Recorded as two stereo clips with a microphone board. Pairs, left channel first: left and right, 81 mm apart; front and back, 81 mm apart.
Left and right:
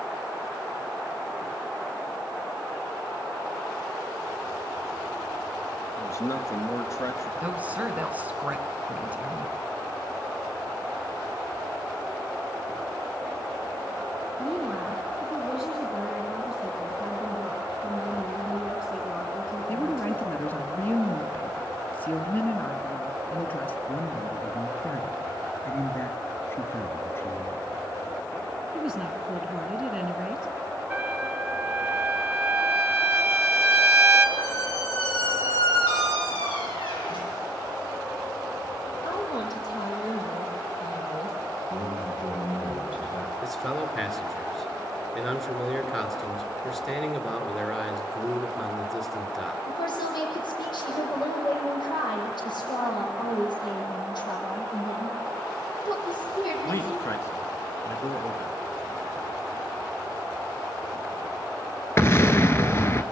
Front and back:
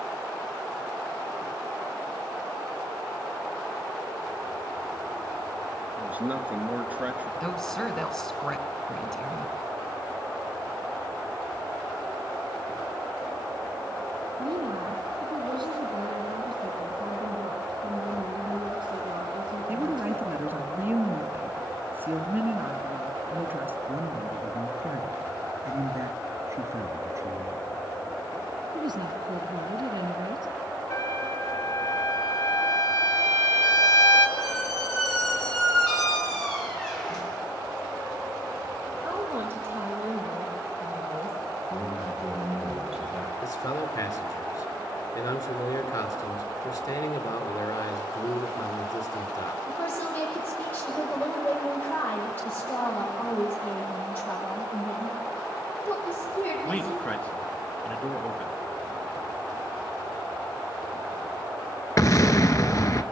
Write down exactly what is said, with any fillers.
There's nothing more treacherous. Oh, sir, they'll scrape pretty dearly. They were to write the letters on real notepaper, seal them in an envelope, and address one letter to one period. And in that, she found what she wanted. It was not good ride, at any rate. His fellow passengers, in unfamiliar costumes, were standing about with their eyes glued upon the distant dock. Before Sylvia could speak, she heard the little gray moon cry, which Estralla always made when in trouble, and then, "Don't be scared, Lizzie." "Wait," cried Sylvia, and a door opened.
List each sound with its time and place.
6.0 s a man speaking: 115° left, 1.5 m
7.4 s a woman speaking: 70° right, 1.3 m
14.4 s a woman speaking: 175° left, 4 m
19.7 s a woman speaking: 135° left, 1.4 m
23.9 s a man speaking: 140° left, 1.7 m
28.7 s a woman speaking: 175° right, 2.5 m
30.9 s a trumpet: 20° right, 2.5 m
34.4 s a squeak: 85° left, 8.5 m
39.0 s a woman speaking: 115° left, 5 m
41.7 s a man speaking: 100° left, 5 m
43.4 s a man speaking: straight ahead, 2.5 m
49.7 s a woman speaking: 70° left, 5.5 m
56.6 s a man speaking: 60° left, 1.7 m
62.0 s an explosion: 40° left, 0.9 m